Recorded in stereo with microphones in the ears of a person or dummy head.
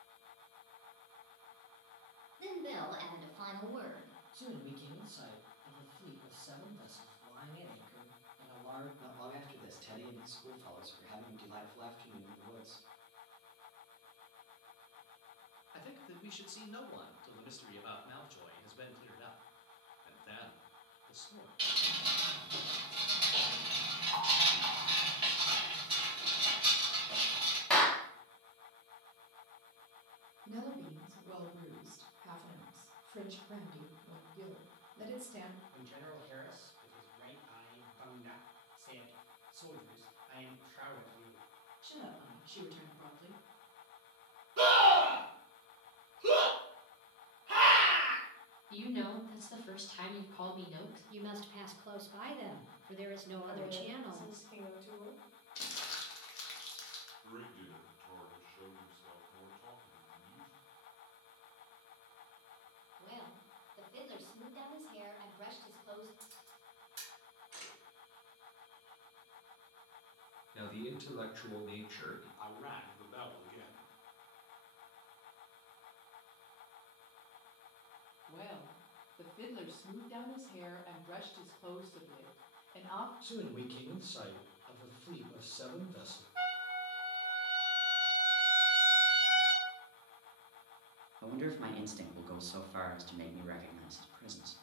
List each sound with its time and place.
2.4 s a woman speaking: 20° right (ahead or behind), 0.9 m; by 4.2 s 75° right (ahead or behind), 0.8 m
4.3 s a man speaking: 20° right (ahead or behind), 0.9 m
9.0 s a man speaking: 65° right (ahead or behind), 1.2 m
15.7 s a man speaking: 70° left (ahead or behind), 0.6 m
21.6 s dripping: 25° right (ahead or behind), 0.6 m
27.7 s a clap: 5° left (ahead or behind), 0.5 m
30.4 s a woman speaking: 55° right (ahead or behind), 1.3 m
35.7 s a man speaking: 65° right (ahead or behind), 1.3 m
41.8 s a woman speaking: 55° right (ahead or behind), 1.2 m
44.6 s a scream: 55° right (ahead or behind), 1.2 m
48.7 s a woman speaking: 60° left (ahead or behind), 0.9 m
51.1 s a woman speaking: 40° right (ahead or behind), 0.6 m
53.5 s a woman speaking: 25° left (ahead or behind), 1.0 m
55.5 s crumpling: 75° left (ahead or behind), 0.7 m
57.2 s a man speaking: 35° right (ahead or behind), 1.2 m
63.0 s a woman speaking: 55° right (ahead or behind), 1.2 m
66.2 s a camera shutter: 35° right (ahead or behind), 1.0 m
67.5 s a camera shutter: 45° right (ahead or behind), 1.4 m
70.5 s a man speaking: 65° left (ahead or behind), 0.9 m
72.4 s a man speaking: 70° left (ahead or behind), 0.6 m
78.3 s a woman speaking: 15° left (ahead or behind), 0.6 m
83.2 s a man speaking: 10° left (ahead or behind), 0.6 m
86.3 s a trumpet: 30° right (ahead or behind), 1.2 m
91.2 s a man speaking: 60° right (ahead or behind), 0.6 m